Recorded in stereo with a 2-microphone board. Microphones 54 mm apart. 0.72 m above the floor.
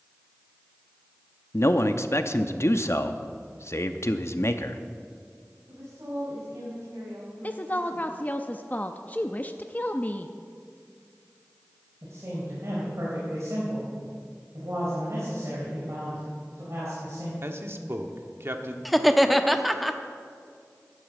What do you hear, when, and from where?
1.5 s a man speaking: 55° left (ahead or behind), 0.7 m
5.7 s a woman speaking: 70° right (ahead or behind), 6 m
7.4 s a woman speaking: 30° left (ahead or behind), 0.5 m
12.0 s a man speaking: 60° right (ahead or behind), 3.5 m
17.4 s a man speaking: 45° right (ahead or behind), 1.2 m
18.9 s laughter: centre (ahead or behind), 0.9 m